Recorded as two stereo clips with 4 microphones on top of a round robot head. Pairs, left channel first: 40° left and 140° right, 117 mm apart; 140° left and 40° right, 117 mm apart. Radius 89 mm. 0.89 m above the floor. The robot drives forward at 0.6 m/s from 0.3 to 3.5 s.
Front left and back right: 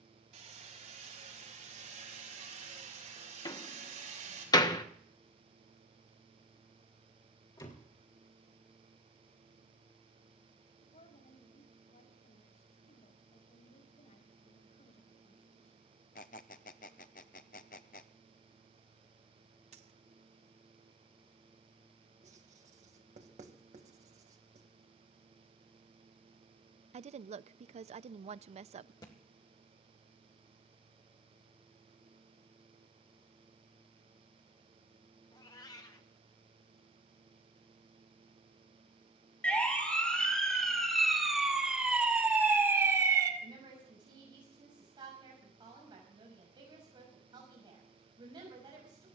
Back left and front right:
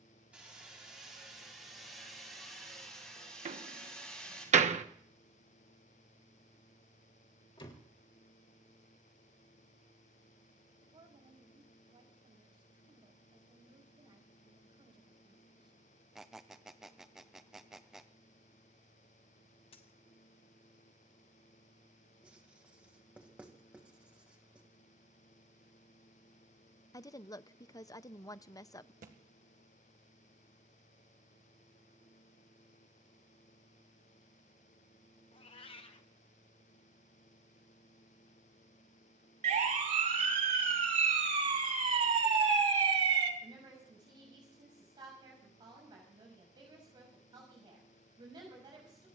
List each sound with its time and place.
0.3 s hammering: 120° right, 6 m; by 4.5 s 130° right, 7 m
3.5 s a door slam: 20° right, 1.2 m
7.6 s a door slam: 95° left, 3.5 m
10.8 s a woman speaking: 10° left, 5.5 m
16.1 s a squeak: 50° left, 0.6 m
19.7 s a dropped coin: 175° right, 1.2 m
22.2 s writing: 120° right, 2 m
26.9 s a woman speaking: 160° right, 0.6 m
29.0 s a thud: 20° right, 1.9 m
35.3 s a cat meowing: 100° left, 1.1 m
39.4 s a siren: 40° right, 5.5 m; by 43.3 s 85° right, 3 m
43.4 s a woman speaking: 90° right, 6 m